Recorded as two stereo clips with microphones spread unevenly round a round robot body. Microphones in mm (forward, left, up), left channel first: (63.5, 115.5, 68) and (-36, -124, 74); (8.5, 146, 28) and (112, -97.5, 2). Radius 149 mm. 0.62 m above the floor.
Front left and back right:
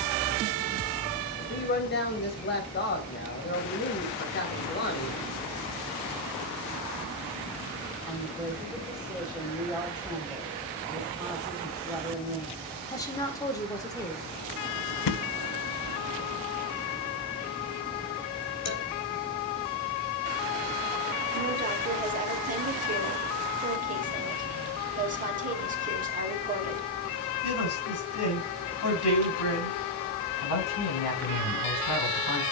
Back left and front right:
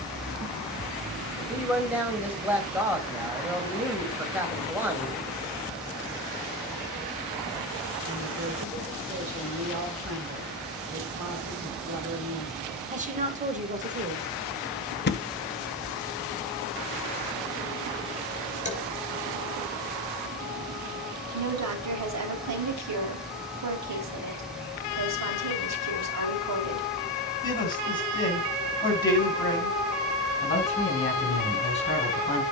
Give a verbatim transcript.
We run down this black dog now. It'll be new for Captain Blind. In the Pacific Station, we are Trinity. This party is gathering in. Has she not told you what it is? No doctor has ever claimed a cure for a case like it. Those spontaneous cures are recorded. Give us this day our daily bread. About two in the afternoon, I was startled to find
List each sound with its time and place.
1.4 s a man speaking: 15° left, 3 m
8.1 s a woman speaking: 25° right, 2.5 m
12.9 s a woman speaking: 10° right, 2 m
15.1 s a thud: 60° left, 0.7 m
18.6 s a man speaking: 50° left, 3 m
21.3 s a woman speaking: 55° right, 3 m
27.4 s a man speaking: 40° left, 6 m
30.4 s a man speaking: 45° left, 4.5 m